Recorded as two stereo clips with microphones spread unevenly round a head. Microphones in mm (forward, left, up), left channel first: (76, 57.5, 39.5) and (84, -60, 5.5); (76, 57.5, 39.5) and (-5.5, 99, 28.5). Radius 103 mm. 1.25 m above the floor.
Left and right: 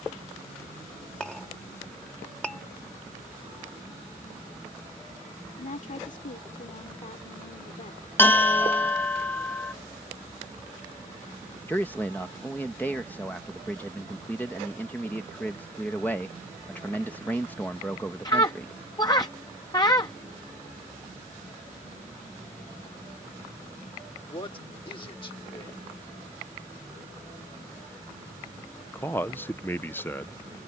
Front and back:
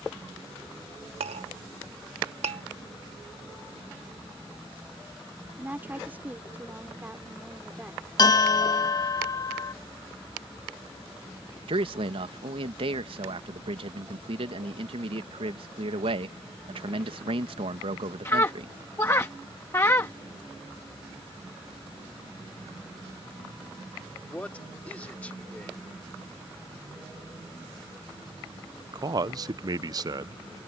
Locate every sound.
1.2 s a clink: 170° left
5.6 s a woman speaking: 80° left
8.2 s a bell: 20° left
11.7 s a man speaking: straight behind
18.2 s a scream: 35° left
24.3 s a man speaking: 45° left
28.9 s a man speaking: straight behind